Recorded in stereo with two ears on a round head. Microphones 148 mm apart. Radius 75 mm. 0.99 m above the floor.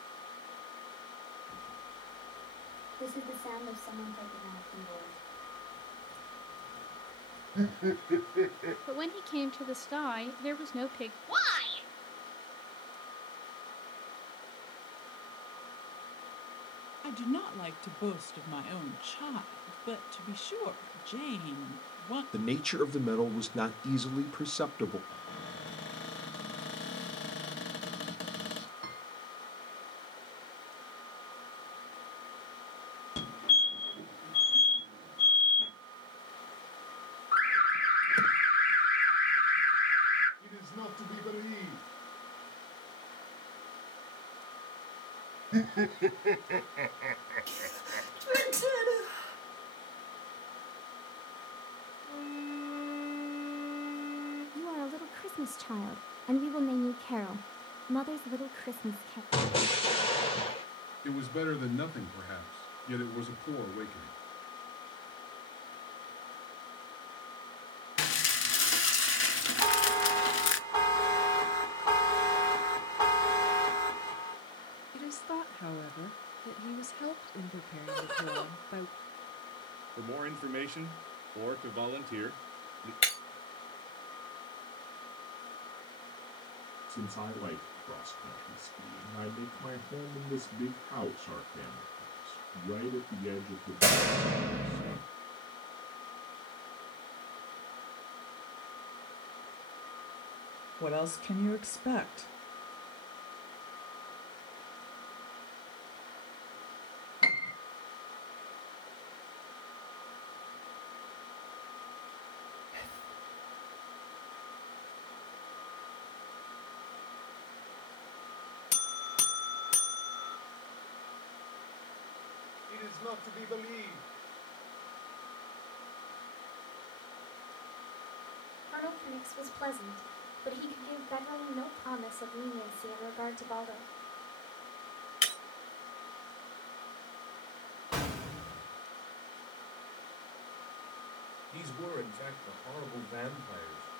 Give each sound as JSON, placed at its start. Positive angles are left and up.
{"t": 1.5, "sound": "typing on a keyboard", "side_deg": 25, "distance_m": 5.0}
{"t": 7.5, "sound": "laughter", "side_deg": -55, "distance_m": 1.0}
{"t": 8.9, "sound": "a woman speaking", "side_deg": 0, "distance_m": 0.5}
{"t": 11.3, "sound": "a shout", "side_deg": 5, "distance_m": 3.0}
{"t": 17.0, "sound": "a woman speaking", "side_deg": 40, "distance_m": 0.6}
{"t": 22.3, "sound": "a man speaking", "side_deg": 5, "distance_m": 0.8}
{"t": 25.1, "sound": "a cupboard door", "side_deg": 75, "distance_m": 1.5}
{"t": 28.8, "sound": "a piano", "side_deg": -75, "distance_m": 1.7}
{"t": 33.2, "sound": "a fire alarm", "side_deg": 40, "distance_m": 1.9}
{"t": 37.3, "sound": "an alarm", "side_deg": 55, "distance_m": 0.9}
{"t": 40.4, "sound": "a man speaking", "side_deg": 30, "distance_m": 3.0}
{"t": 45.5, "sound": "laughter", "side_deg": -55, "distance_m": 0.7}
{"t": 47.5, "sound": "a sneeze", "side_deg": -20, "distance_m": 2.5}
{"t": 52.0, "sound": "a flute", "side_deg": 30, "distance_m": 1.0}
{"t": 54.5, "sound": "a woman speaking", "side_deg": 0, "distance_m": 0.6}
{"t": 59.3, "sound": "an explosion", "side_deg": 35, "distance_m": 1.2}
{"t": 61.0, "sound": "a man speaking", "side_deg": 70, "distance_m": 1.6}
{"t": 68.0, "sound": "dishes clattering", "side_deg": 75, "distance_m": 0.6}
{"t": 69.6, "sound": "a buzzer", "side_deg": 20, "distance_m": 3.5}
{"t": 74.9, "sound": "a woman speaking", "side_deg": 55, "distance_m": 0.6}
{"t": 77.9, "sound": "laughter", "side_deg": 5, "distance_m": 5.0}
{"t": 80.0, "sound": "a man speaking", "side_deg": -50, "distance_m": 0.9}
{"t": 83.0, "sound": "breaking glass", "side_deg": 40, "distance_m": 3.5}
{"t": 86.9, "sound": "a man speaking", "side_deg": 40, "distance_m": 5.0}
{"t": 93.8, "sound": "a door slam", "side_deg": -15, "distance_m": 3.5}
{"t": 100.8, "sound": "a woman speaking", "side_deg": 45, "distance_m": 1.0}
{"t": 107.2, "sound": "a piano", "side_deg": 30, "distance_m": 1.5}
{"t": 112.7, "sound": "whispering", "side_deg": 35, "distance_m": 4.0}
{"t": 118.7, "sound": "a buzzer", "side_deg": 45, "distance_m": 1.1}
{"t": 122.7, "sound": "a man speaking", "side_deg": 10, "distance_m": 5.5}
{"t": 128.7, "sound": "a woman speaking", "side_deg": 15, "distance_m": 4.0}
{"t": 135.2, "sound": "breaking glass", "side_deg": 40, "distance_m": 4.0}
{"t": 137.9, "sound": "an explosion", "side_deg": 0, "distance_m": 4.0}
{"t": 141.5, "sound": "a man speaking", "side_deg": 30, "distance_m": 4.0}